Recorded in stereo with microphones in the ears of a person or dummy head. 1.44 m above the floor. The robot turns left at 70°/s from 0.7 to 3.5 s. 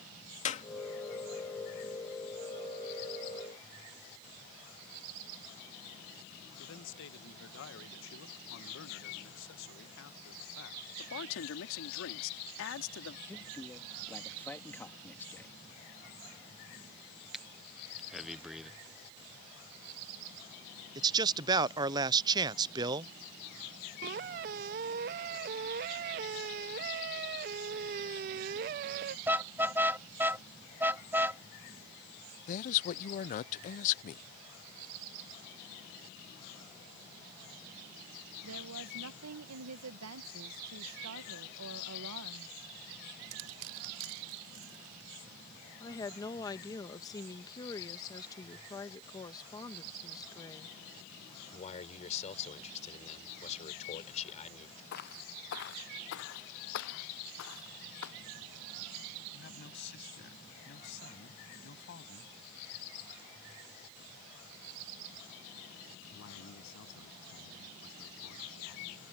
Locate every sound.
0.5 s a clap: 35° left (ahead or behind)
6.6 s a man speaking: 65° left (ahead or behind)
11.0 s a man speaking: 80° left
13.3 s a man speaking: 10° left (ahead or behind)
17.3 s breathing: centre (ahead or behind)
20.9 s a man speaking: 25° right (ahead or behind)
24.0 s a squeak: 40° right (ahead or behind)
29.2 s a car horn: 10° right (ahead or behind)
32.5 s a man speaking: 45° left (ahead or behind)
38.4 s a woman speaking: 80° right
43.3 s crushing: 85° right
45.8 s a woman speaking: 20° left (ahead or behind)
51.5 s a man speaking: 40° left (ahead or behind)
54.9 s footsteps: 55° left (ahead or behind); by 58.1 s 75° left (ahead or behind)
59.3 s a man speaking: 55° left (ahead or behind)
66.1 s a man speaking: 85° left